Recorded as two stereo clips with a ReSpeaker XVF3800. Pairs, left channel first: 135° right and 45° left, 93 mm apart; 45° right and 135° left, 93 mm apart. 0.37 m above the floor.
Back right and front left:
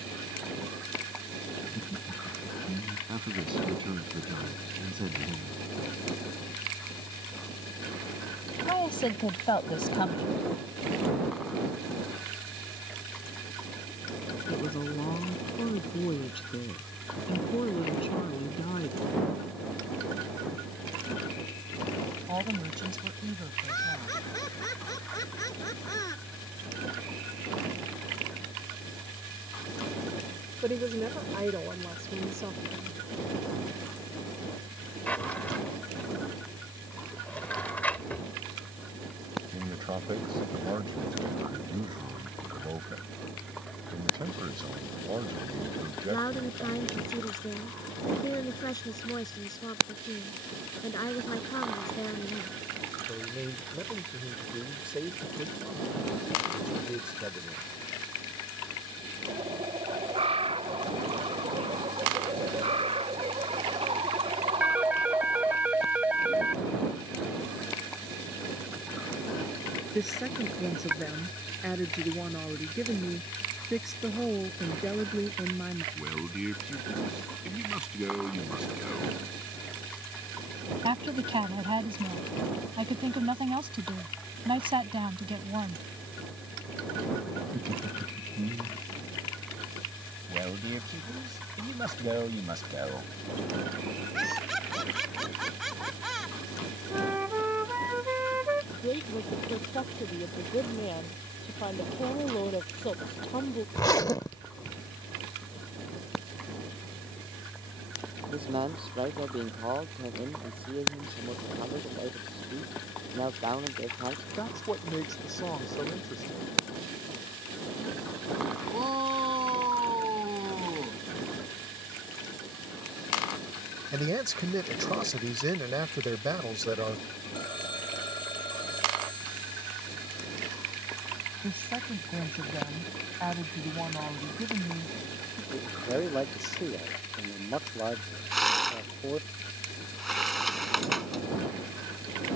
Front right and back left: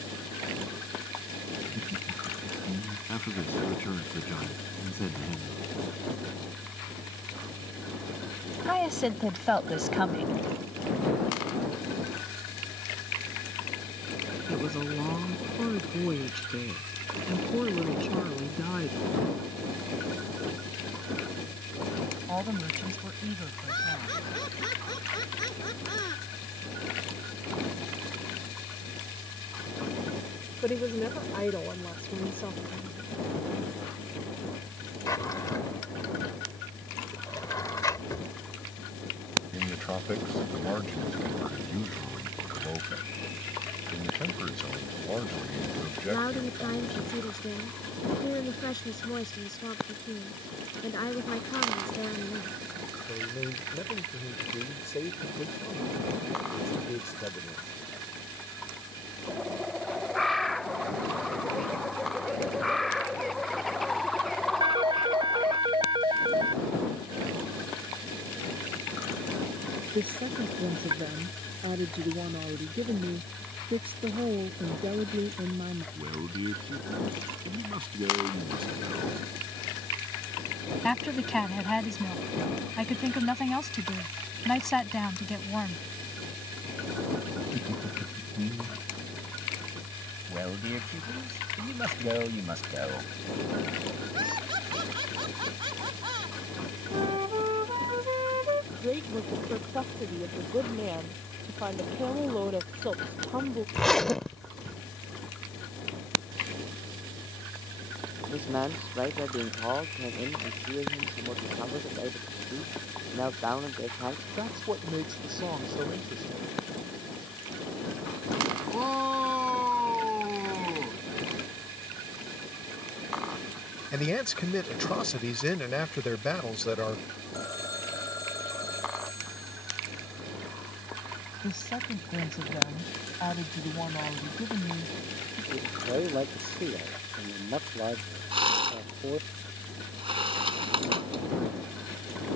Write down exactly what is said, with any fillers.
Mm, after the serotonin withdrawal, inside the limb. Hyacinth had felt this coming. It was a long, hard voyage there, and poor little Charlie died on it. All the merchants were eager for help. But he was never idle unless when suffering. In the tropics, the margin of fish is usually blowfish. In the temperate zones, largely into objective. Loud in the pines and cedars there, clear in the freshness moist in the swamp perfume, and I with my comrades there on the net. There remained nothing for him to do save to take command, which he did stubbornly. This second glimpse of them, added to the one already given me, fixed the whole indelibly in my mind. Well, dear kittens, if you must go, you must go. After the cat had had his milk, I could think of nothing else to do, and I sat down to get warm. Well, dear kittens, if you must go, you must go. Great was the perplexity of the good man to find a camel load of silk tumbled. This man, despite their being called, came in and seeing him somewhat recovered and able to speak, knelt down and gave thanks. That's what makes the song so interesting. Oh! And the ants commit atrocities in and after their battles that are... This second glimpse of them, added to the one already given me. It was very like the seal, only much larger. Of course,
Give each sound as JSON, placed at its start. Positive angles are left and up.
{"t": 1.6, "sound": "laughter", "azimuth_deg": 170}
{"t": 3.1, "sound": "a man speaking", "azimuth_deg": 20}
{"t": 8.7, "sound": "a woman speaking", "azimuth_deg": -140}
{"t": 14.5, "sound": "a woman speaking", "azimuth_deg": -130}
{"t": 22.3, "sound": "a woman speaking", "azimuth_deg": 70}
{"t": 23.7, "sound": "laughter", "azimuth_deg": -85}
{"t": 30.6, "sound": "a woman speaking", "azimuth_deg": 10}
{"t": 35.1, "sound": "a drawer", "azimuth_deg": -70}
{"t": 39.5, "sound": "a man speaking", "azimuth_deg": 40}
{"t": 46.1, "sound": "a woman speaking", "azimuth_deg": -90}
{"t": 53.1, "sound": "a man speaking", "azimuth_deg": -25}
{"t": 59.3, "sound": "a bird", "azimuth_deg": 45}
{"t": 64.6, "sound": "a phone ringing", "azimuth_deg": 120}
{"t": 69.9, "sound": "a woman speaking", "azimuth_deg": 130}
{"t": 76.0, "sound": "a man speaking", "azimuth_deg": 125}
{"t": 80.8, "sound": "a woman speaking", "azimuth_deg": 40}
{"t": 87.4, "sound": "laughter", "azimuth_deg": 75}
{"t": 90.3, "sound": "a man speaking", "azimuth_deg": 80}
{"t": 94.1, "sound": "laughter", "azimuth_deg": 130}
{"t": 96.9, "sound": "a flute", "azimuth_deg": 115}
{"t": 98.7, "sound": "a woman speaking", "azimuth_deg": -155}
{"t": 103.8, "sound": "a zipper", "azimuth_deg": -130}
{"t": 108.3, "sound": "a man speaking", "azimuth_deg": 60}
{"t": 114.4, "sound": "a man speaking", "azimuth_deg": 170}
{"t": 118.7, "sound": "a shout", "azimuth_deg": 60}
{"t": 123.9, "sound": "a man speaking", "azimuth_deg": 35}
{"t": 127.3, "sound": "a phone ringing", "azimuth_deg": -95}
{"t": 131.4, "sound": "a woman speaking", "azimuth_deg": -20}
{"t": 135.5, "sound": "a man speaking", "azimuth_deg": 130}
{"t": 138.3, "sound": "a rattle", "azimuth_deg": 135}